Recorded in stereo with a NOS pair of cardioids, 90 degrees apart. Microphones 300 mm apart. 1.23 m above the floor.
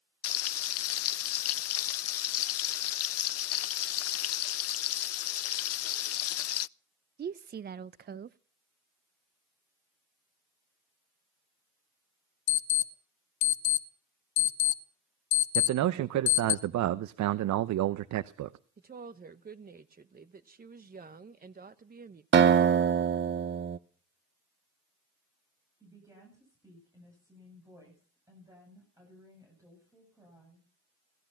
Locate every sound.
0.2 s frying: 55° left, 0.5 m
7.2 s a woman speaking: 35° right, 0.6 m
12.5 s an alarm: 70° left, 1.2 m
15.6 s a man speaking: 70° right, 0.8 m
18.8 s a woman speaking: 30° right, 1.5 m
22.3 s a guitar: 40° right, 0.7 m
25.8 s a woman speaking: 10° right, 9 m